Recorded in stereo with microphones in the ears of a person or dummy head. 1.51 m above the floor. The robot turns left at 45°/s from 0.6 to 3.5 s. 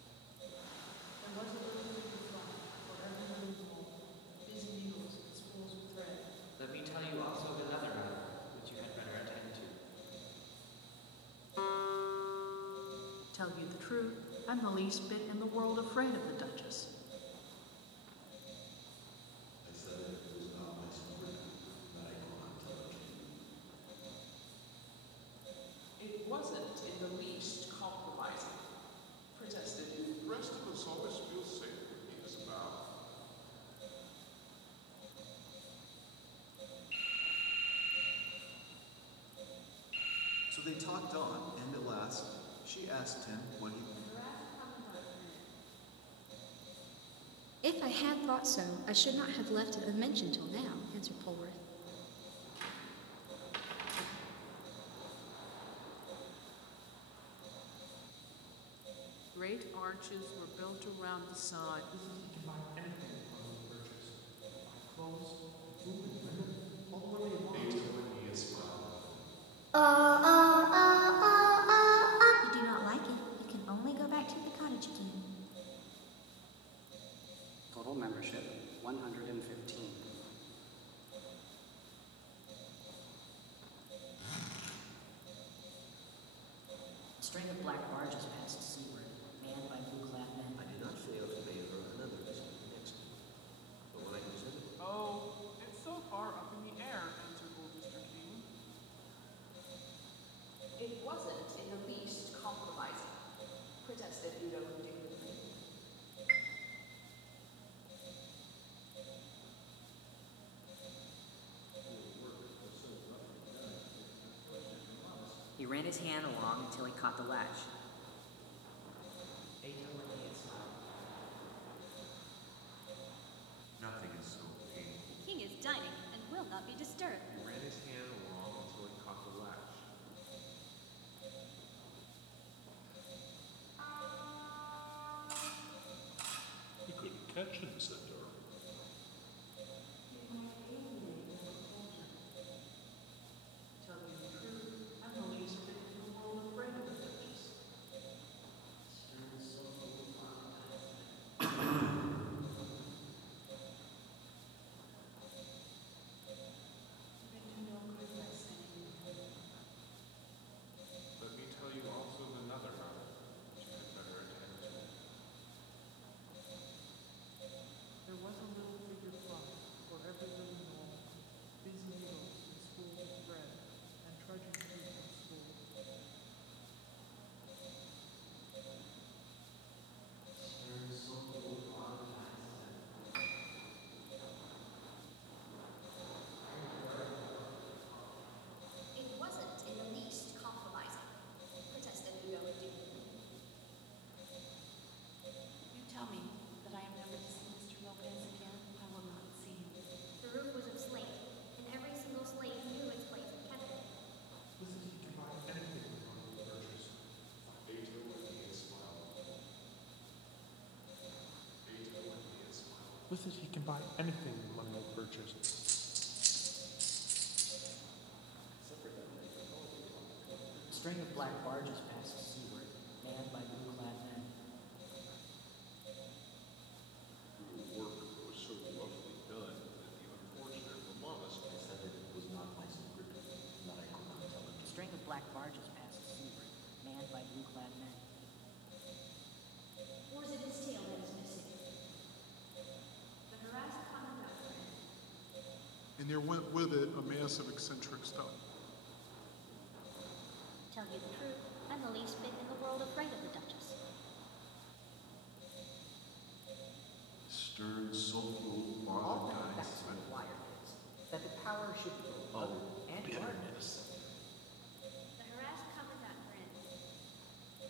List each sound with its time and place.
1.2 s a woman speaking: 175° left, 2.5 m; by 6.3 s 75° left, 2.5 m
6.6 s a man speaking: 55° left (ahead or behind), 1.9 m
11.6 s a guitar: 50° left (ahead or behind), 0.9 m
13.3 s a woman speaking: 80° left, 0.8 m
19.6 s a man speaking: 65° left (ahead or behind), 5 m
26.0 s a woman speaking: 70° left (ahead or behind), 2.5 m
30.2 s a man speaking: 85° right, 3 m
36.9 s a phone ringing: 65° left (ahead or behind), 4 m
40.5 s a man speaking: 80° left, 1.5 m
43.9 s a woman speaking: 35° left (ahead or behind), 1.2 m
47.6 s a woman speaking: 65° right (ahead or behind), 1.0 m
52.5 s a cupboard door: 45° right (ahead or behind), 1.2 m
59.4 s a woman speaking: 60° left (ahead or behind), 0.5 m
61.9 s a man speaking: 55° right (ahead or behind), 2.0 m
67.5 s a man speaking: 70° right (ahead or behind), 4 m
69.7 s singing: 25° right (ahead or behind), 0.9 m
72.4 s a woman speaking: 75° left (ahead or behind), 0.8 m
77.7 s a man speaking: 20° right (ahead or behind), 0.7 m
84.2 s a zipper: 30° left (ahead or behind), 1.0 m
87.2 s a man speaking: 85° right, 2 m
90.6 s a man speaking: 70° right (ahead or behind), 1.6 m
94.8 s a woman speaking: 15° left (ahead or behind), 0.9 m
100.8 s a woman speaking: 20° left (ahead or behind), 2.5 m
106.3 s a chime: 10° right (ahead or behind), 0.6 m
111.9 s a man speaking: 65° left (ahead or behind), 1.4 m
115.6 s a man speaking: 50° left (ahead or behind), 0.7 m
119.6 s a man speaking: 15° left (ahead or behind), 1.2 m
123.8 s a man speaking: 60° right (ahead or behind), 1.7 m
125.1 s a woman speaking: 55° right (ahead or behind), 1.0 m
127.3 s a man speaking: 45° right (ahead or behind), 0.8 m
133.8 s a trumpet: 75° right (ahead or behind), 2.5 m
135.3 s a camera shutter: 45° right (ahead or behind), 1.7 m
136.9 s a man speaking: 45° left (ahead or behind), 1.0 m
140.1 s a woman speaking: 90° left, 3 m
143.8 s a woman speaking: 25° right (ahead or behind), 4.5 m
148.8 s a man speaking: 65° left (ahead or behind), 5.5 m
151.4 s throat clearing: 25° right (ahead or behind), 1.7 m
157.2 s a woman speaking: 10° right (ahead or behind), 2.5 m
161.2 s a man speaking: 55° left (ahead or behind), 1.6 m
168.1 s a woman speaking: 55° right (ahead or behind), 0.8 m
174.5 s a finger snap: 50° left (ahead or behind), 0.5 m
180.3 s a man speaking: 50° left (ahead or behind), 3 m
183.1 s a piano: 65° right (ahead or behind), 1.3 m
186.4 s a man speaking: 55° left (ahead or behind), 4 m
188.9 s a woman speaking: 80° right, 3 m
195.7 s a woman speaking: centre (ahead or behind), 1.8 m
200.2 s a woman speaking: 80° right, 2 m
204.6 s a man speaking: 55° left (ahead or behind), 2.5 m
207.7 s a man speaking: 35° left (ahead or behind), 5 m
211.7 s a man speaking: 80° right, 4.5 m
213.1 s a man speaking: 35° left (ahead or behind), 0.7 m
215.4 s a dropped coin: 45° right (ahead or behind), 1.1 m
218.5 s a man speaking: 25° right (ahead or behind), 2.5 m
220.7 s a man speaking: 25° left (ahead or behind), 1.4 m
227.4 s a man speaking: 10° left (ahead or behind), 1.8 m
231.5 s a man speaking: 20° left (ahead or behind), 1.8 m
234.6 s a man speaking: 15° right (ahead or behind), 0.6 m
240.1 s a woman speaking: 30° right (ahead or behind), 1.8 m
243.3 s a woman speaking: 75° right (ahead or behind), 2.5 m
246.0 s a man speaking: 80° left, 0.5 m
250.7 s a woman speaking: 30° right (ahead or behind), 0.8 m
257.2 s a man speaking: 75° left (ahead or behind), 1.4 m
259.0 s a man speaking: 20° left (ahead or behind), 1.4 m
262.3 s a man speaking: 5° right (ahead or behind), 0.9 m
265.2 s a woman speaking: 40° right (ahead or behind), 1.7 m